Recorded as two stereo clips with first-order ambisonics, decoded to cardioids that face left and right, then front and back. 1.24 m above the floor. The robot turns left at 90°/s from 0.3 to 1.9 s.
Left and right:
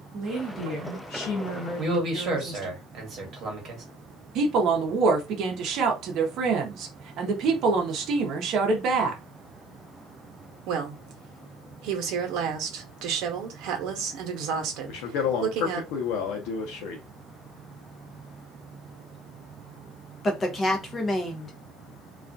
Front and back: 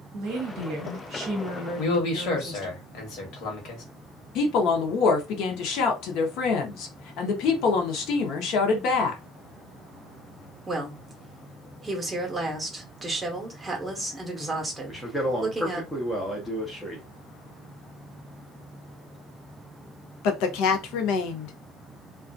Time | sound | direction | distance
0.1 | a woman speaking | 165° right | 1.5 m
1.8 | a man speaking | 25° right | 1.1 m
4.3 | a woman speaking | 40° right | 0.7 m
10.7 | a woman speaking | 100° right | 0.8 m
14.9 | a man speaking | 85° left | 0.6 m
20.2 | a woman speaking | 20° left | 0.7 m